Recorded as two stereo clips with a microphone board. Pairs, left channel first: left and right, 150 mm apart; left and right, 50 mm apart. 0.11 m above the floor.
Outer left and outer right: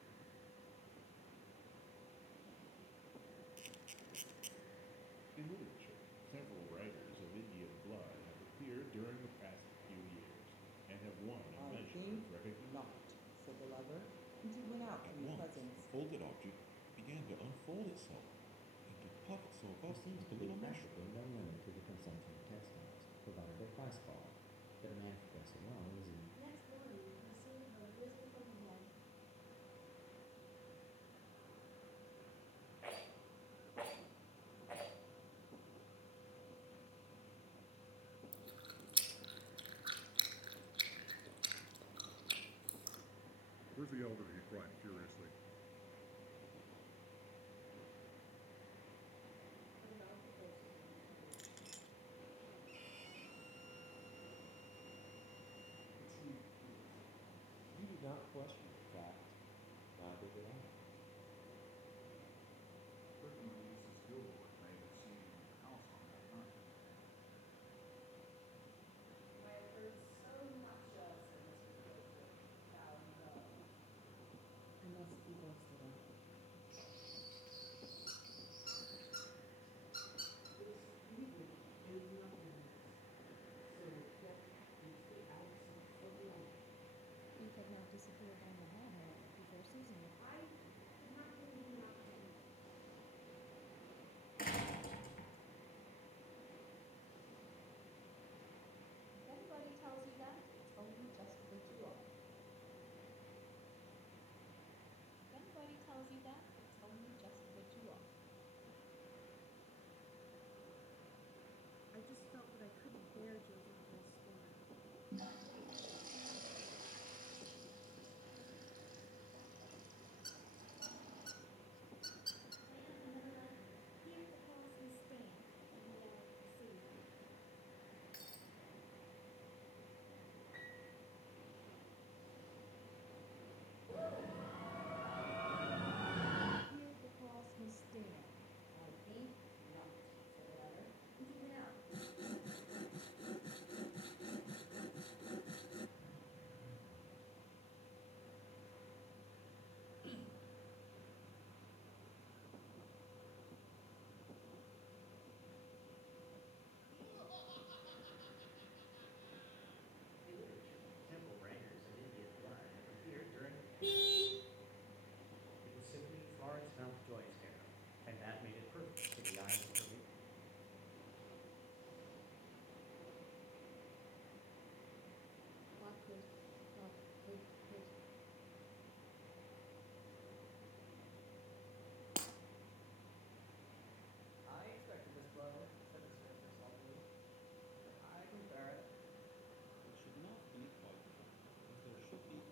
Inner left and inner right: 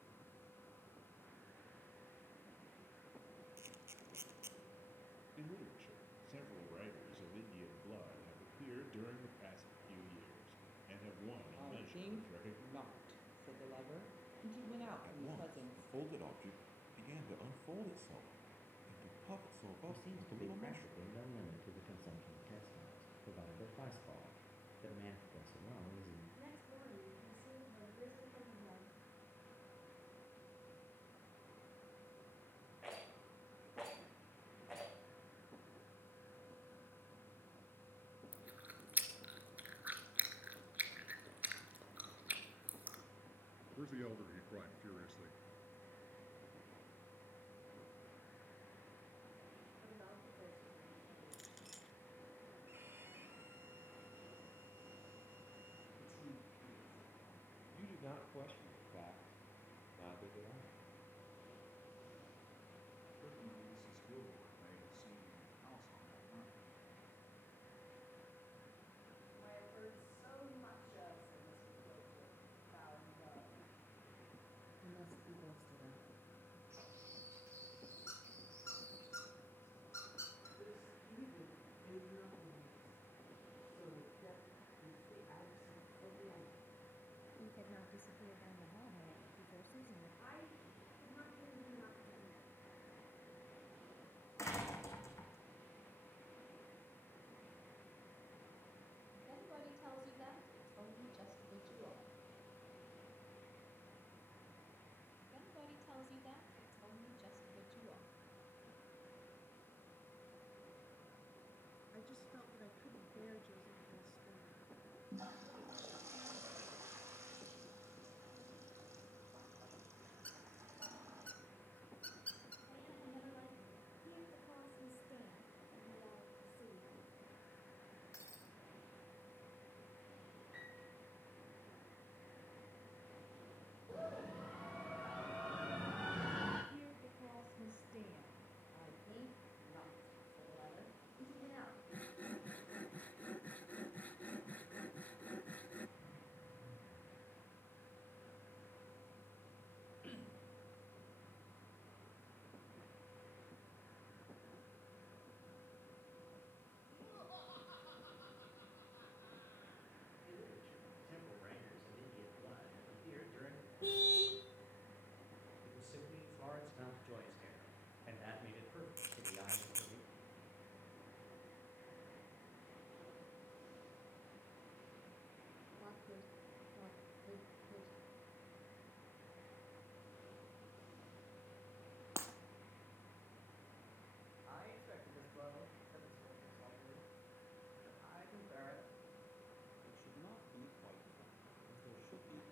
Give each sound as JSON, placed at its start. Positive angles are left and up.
{"t": 3.6, "sound": "a camera shutter", "side_deg": -65, "distance_m": 1.0}
{"t": 5.4, "sound": "a man speaking", "side_deg": -10, "distance_m": 3.0}
{"t": 11.6, "sound": "a woman speaking", "side_deg": -20, "distance_m": 3.0}
{"t": 15.0, "sound": "a man speaking", "side_deg": -55, "distance_m": 2.0}
{"t": 19.9, "sound": "a man speaking", "side_deg": 30, "distance_m": 2.5}
{"t": 26.4, "sound": "a woman speaking", "side_deg": -30, "distance_m": 5.0}
{"t": 32.8, "sound": "a rattle", "side_deg": 10, "distance_m": 7.0}
{"t": 38.3, "sound": "chewing", "side_deg": -35, "distance_m": 2.0}
{"t": 43.8, "sound": "a man speaking", "side_deg": -15, "distance_m": 1.2}
{"t": 49.8, "sound": "a woman speaking", "side_deg": -65, "distance_m": 9.0}
{"t": 51.3, "sound": "a clink", "side_deg": 0, "distance_m": 0.8}
{"t": 52.7, "sound": "a violin", "side_deg": -55, "distance_m": 1.9}
{"t": 56.0, "sound": "a man speaking", "side_deg": 55, "distance_m": 6.5}
{"t": 57.8, "sound": "a man speaking", "side_deg": 30, "distance_m": 3.0}
{"t": 63.2, "sound": "a man speaking", "side_deg": 15, "distance_m": 6.0}
{"t": 69.3, "sound": "a woman speaking", "side_deg": 60, "distance_m": 9.5}
{"t": 74.8, "sound": "a woman speaking", "side_deg": 5, "distance_m": 2.5}
{"t": 76.7, "sound": "cutlery clinking", "side_deg": -65, "distance_m": 8.0}
{"t": 78.1, "sound": "a squeak", "side_deg": 70, "distance_m": 5.5}
{"t": 80.6, "sound": "a woman speaking", "side_deg": 55, "distance_m": 9.0}
{"t": 87.4, "sound": "a woman speaking", "side_deg": 45, "distance_m": 1.6}
{"t": 90.2, "sound": "a woman speaking", "side_deg": 40, "distance_m": 8.5}
{"t": 94.4, "sound": "a door slam", "side_deg": 75, "distance_m": 3.5}
{"t": 99.2, "sound": "a woman speaking", "side_deg": -20, "distance_m": 5.0}
{"t": 105.2, "sound": "a woman speaking", "side_deg": -5, "distance_m": 3.5}
{"t": 111.9, "sound": "a woman speaking", "side_deg": 15, "distance_m": 1.5}
{"t": 115.1, "sound": "a toilet flushing", "side_deg": -65, "distance_m": 3.0}
{"t": 120.2, "sound": "a squeak", "side_deg": 30, "distance_m": 1.4}
{"t": 122.7, "sound": "a woman speaking", "side_deg": 70, "distance_m": 8.0}
{"t": 124.0, "sound": "a woman speaking", "side_deg": 55, "distance_m": 4.0}
{"t": 128.1, "sound": "breaking glass", "side_deg": 75, "distance_m": 3.0}
{"t": 130.5, "sound": "a piano", "side_deg": -20, "distance_m": 9.0}
{"t": 133.9, "sound": "a scream", "side_deg": 5, "distance_m": 4.0}
{"t": 136.7, "sound": "a woman speaking", "side_deg": -20, "distance_m": 3.0}
{"t": 138.7, "sound": "a woman speaking", "side_deg": 60, "distance_m": 8.5}
{"t": 141.9, "sound": "sawing", "side_deg": 35, "distance_m": 0.5}
{"t": 146.0, "sound": "throat clearing", "side_deg": 75, "distance_m": 7.0}
{"t": 150.0, "sound": "throat clearing", "side_deg": 30, "distance_m": 2.5}
{"t": 156.9, "sound": "laughter", "side_deg": 60, "distance_m": 4.5}
{"t": 160.3, "sound": "a man speaking", "side_deg": 10, "distance_m": 10.0}
{"t": 163.8, "sound": "a car horn", "side_deg": 65, "distance_m": 5.5}
{"t": 165.7, "sound": "a man speaking", "side_deg": -10, "distance_m": 6.5}
{"t": 169.0, "sound": "a camera shutter", "side_deg": -75, "distance_m": 1.3}
{"t": 175.8, "sound": "a woman speaking", "side_deg": -25, "distance_m": 4.0}
{"t": 182.2, "sound": "breaking glass", "side_deg": -65, "distance_m": 1.5}
{"t": 184.5, "sound": "a man speaking", "side_deg": -35, "distance_m": 5.5}
{"t": 189.9, "sound": "a man speaking", "side_deg": 60, "distance_m": 3.0}